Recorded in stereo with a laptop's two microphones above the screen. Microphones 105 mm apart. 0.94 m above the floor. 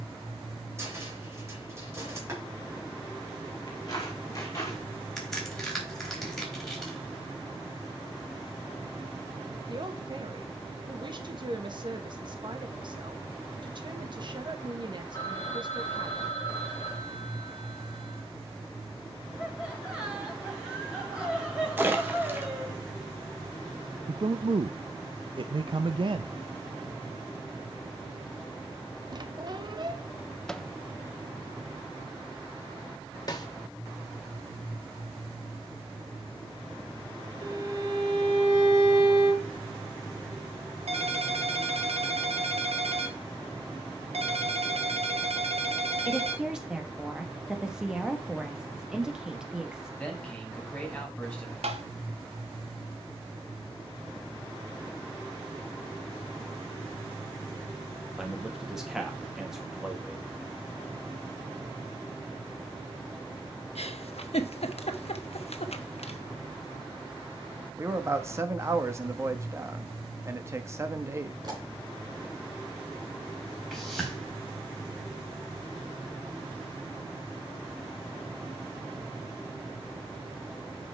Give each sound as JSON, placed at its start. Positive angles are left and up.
{"t": 0.8, "sound": "a cupboard door", "side_deg": -25, "distance_m": 4.0}
{"t": 2.3, "sound": "boiling", "side_deg": -25, "distance_m": 5.0}
{"t": 3.7, "sound": "footsteps", "side_deg": 40, "distance_m": 3.0}
{"t": 5.2, "sound": "a crack", "side_deg": 5, "distance_m": 4.5}
{"t": 9.7, "sound": "a man speaking", "side_deg": -50, "distance_m": 1.2}
{"t": 15.1, "sound": "a phone ringing", "side_deg": 25, "distance_m": 2.5}
{"t": 19.4, "sound": "laughter", "side_deg": -10, "distance_m": 5.0}
{"t": 21.8, "sound": "a splash", "side_deg": -20, "distance_m": 1.1}
{"t": 24.1, "sound": "a man speaking", "side_deg": -50, "distance_m": 0.5}
{"t": 29.1, "sound": "a squeak", "side_deg": -45, "distance_m": 0.8}
{"t": 30.5, "sound": "a microwave", "side_deg": 5, "distance_m": 0.6}
{"t": 33.3, "sound": "a snare drum", "side_deg": 40, "distance_m": 1.0}
{"t": 37.4, "sound": "a violin", "side_deg": -35, "distance_m": 4.5}
{"t": 40.9, "sound": "a ringtone", "side_deg": -85, "distance_m": 1.4}
{"t": 46.1, "sound": "a woman speaking", "side_deg": -5, "distance_m": 0.9}
{"t": 50.0, "sound": "a man speaking", "side_deg": 10, "distance_m": 5.5}
{"t": 51.6, "sound": "tapping", "side_deg": -80, "distance_m": 1.5}
{"t": 58.2, "sound": "a man speaking", "side_deg": -5, "distance_m": 1.6}
{"t": 63.8, "sound": "a giggle", "side_deg": 80, "distance_m": 1.0}
{"t": 67.8, "sound": "a man speaking", "side_deg": -25, "distance_m": 1.3}
{"t": 71.4, "sound": "a pop", "side_deg": -40, "distance_m": 5.0}
{"t": 73.7, "sound": "a whoosh", "side_deg": 5, "distance_m": 3.5}